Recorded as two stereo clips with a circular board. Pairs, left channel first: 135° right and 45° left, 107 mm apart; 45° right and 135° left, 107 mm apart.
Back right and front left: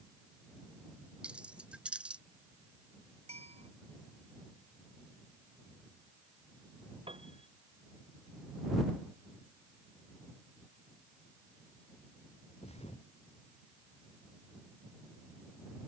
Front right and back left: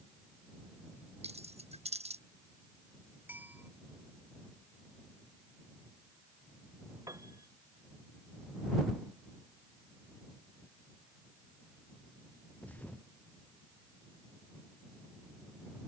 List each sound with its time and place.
1.2 s keys jangling: 125° left
3.3 s a bell: 60° left
7.1 s a piano: 75° left
12.6 s a thud: 120° right